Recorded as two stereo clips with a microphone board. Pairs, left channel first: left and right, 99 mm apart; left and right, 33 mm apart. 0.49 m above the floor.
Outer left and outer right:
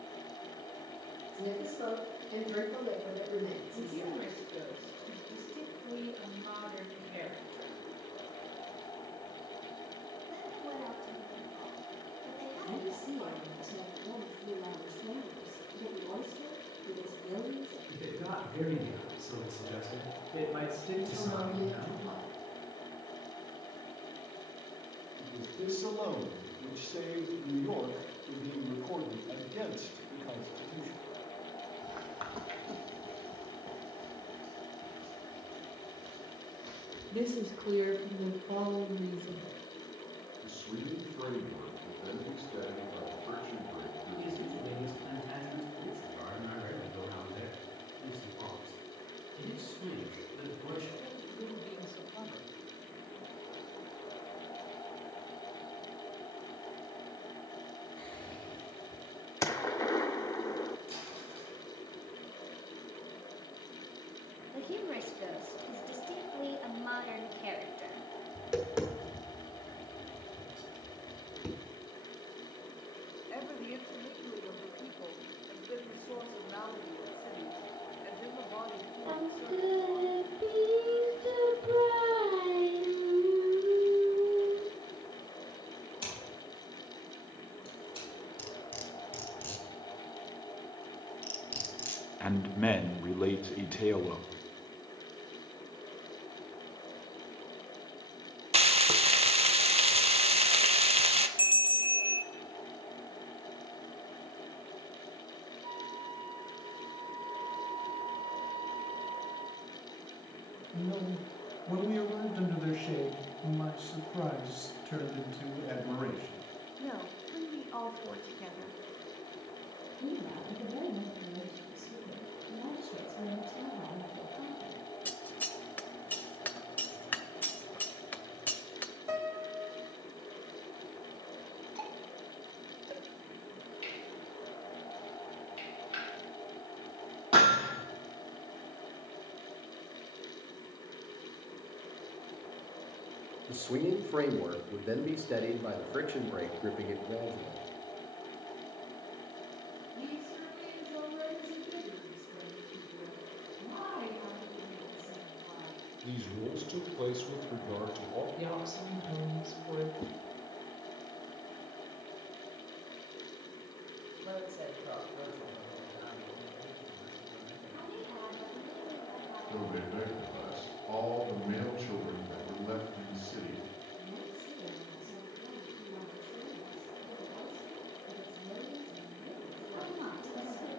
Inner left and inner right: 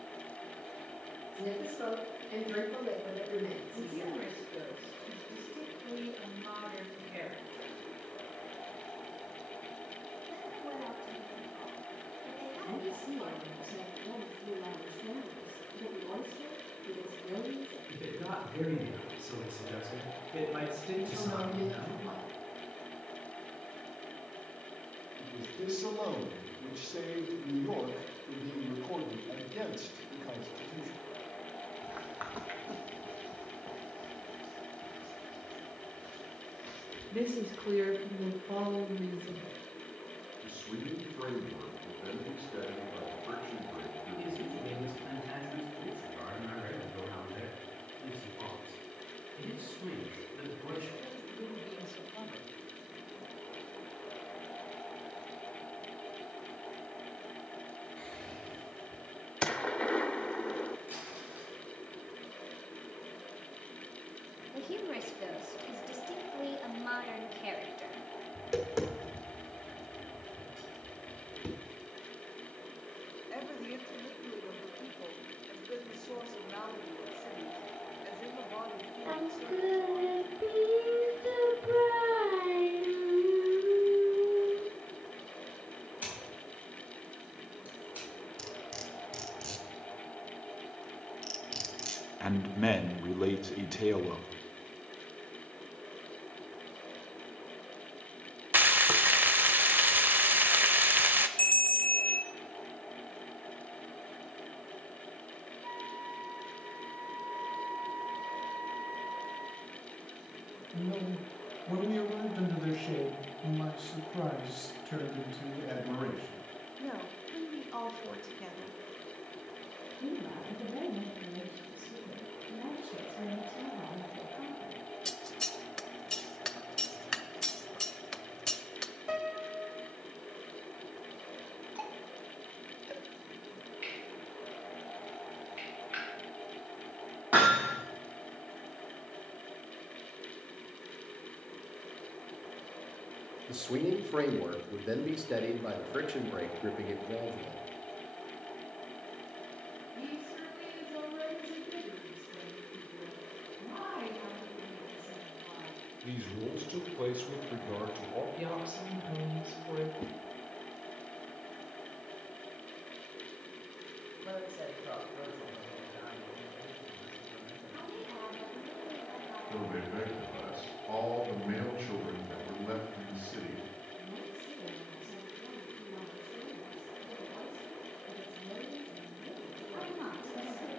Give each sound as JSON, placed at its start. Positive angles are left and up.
{"t": 1.3, "sound": "a woman speaking", "side_deg": -70, "distance_m": 6.5}
{"t": 3.7, "sound": "a woman speaking", "side_deg": -70, "distance_m": 5.5}
{"t": 10.3, "sound": "a woman speaking", "side_deg": -40, "distance_m": 3.5}
{"t": 12.5, "sound": "a woman speaking", "side_deg": -80, "distance_m": 6.5}
{"t": 17.9, "sound": "a man speaking", "side_deg": -60, "distance_m": 3.5}
{"t": 21.0, "sound": "a woman speaking", "side_deg": -80, "distance_m": 4.5}
{"t": 25.2, "sound": "a man speaking", "side_deg": -25, "distance_m": 2.0}
{"t": 31.8, "sound": "footsteps", "side_deg": -45, "distance_m": 1.2}
{"t": 37.1, "sound": "a woman speaking", "side_deg": -55, "distance_m": 1.6}
{"t": 40.4, "sound": "a man speaking", "side_deg": -60, "distance_m": 4.5}
{"t": 44.2, "sound": "a man speaking", "side_deg": -70, "distance_m": 4.5}
{"t": 51.0, "sound": "a woman speaking", "side_deg": 10, "distance_m": 1.2}
{"t": 58.0, "sound": "whispering", "side_deg": 15, "distance_m": 1.0}
{"t": 59.4, "sound": "a gunshot", "side_deg": 30, "distance_m": 0.7}
{"t": 60.9, "sound": "crumpling", "side_deg": -65, "distance_m": 5.0}
{"t": 64.5, "sound": "a woman speaking", "side_deg": -20, "distance_m": 1.3}
{"t": 68.3, "sound": "tapping", "side_deg": -5, "distance_m": 1.5}
{"t": 73.3, "sound": "a woman speaking", "side_deg": 20, "distance_m": 1.1}
{"t": 79.0, "sound": "singing", "side_deg": -50, "distance_m": 0.5}
{"t": 86.0, "sound": "scissors", "side_deg": -65, "distance_m": 3.5}
{"t": 88.4, "sound": "cutlery clinking", "side_deg": 20, "distance_m": 1.0}
{"t": 92.2, "sound": "a man speaking", "side_deg": 15, "distance_m": 0.6}
{"t": 98.5, "sound": "frying", "side_deg": -85, "distance_m": 0.5}
{"t": 101.4, "sound": "a bell", "side_deg": 55, "distance_m": 0.8}
{"t": 105.6, "sound": "a flute", "side_deg": -70, "distance_m": 0.9}
{"t": 110.7, "sound": "a man speaking", "side_deg": -5, "distance_m": 2.5}
{"t": 116.8, "sound": "a woman speaking", "side_deg": 20, "distance_m": 1.1}
{"t": 120.0, "sound": "a woman speaking", "side_deg": -65, "distance_m": 6.5}
{"t": 125.0, "sound": "scissors", "side_deg": 15, "distance_m": 0.5}
{"t": 129.1, "sound": "a piano", "side_deg": -30, "distance_m": 0.8}
{"t": 131.8, "sound": "ticking", "side_deg": -50, "distance_m": 1.2}
{"t": 133.8, "sound": "cutlery clinking", "side_deg": -75, "distance_m": 4.5}
{"t": 137.3, "sound": "hammering", "side_deg": -75, "distance_m": 5.5}
{"t": 143.5, "sound": "a man speaking", "side_deg": -20, "distance_m": 1.2}
{"t": 149.9, "sound": "a woman speaking", "side_deg": -70, "distance_m": 5.5}
{"t": 156.0, "sound": "a man speaking", "side_deg": -55, "distance_m": 1.6}
{"t": 158.4, "sound": "a woman speaking", "side_deg": -45, "distance_m": 1.7}
{"t": 160.0, "sound": "a whoosh", "side_deg": 40, "distance_m": 0.6}
{"t": 164.2, "sound": "a man speaking", "side_deg": -70, "distance_m": 3.0}
{"t": 167.7, "sound": "a woman speaking", "side_deg": -75, "distance_m": 6.0}
{"t": 169.5, "sound": "a man speaking", "side_deg": -75, "distance_m": 3.5}
{"t": 174.0, "sound": "a woman speaking", "side_deg": -75, "distance_m": 3.5}
{"t": 179.7, "sound": "a woman speaking", "side_deg": -65, "distance_m": 3.5}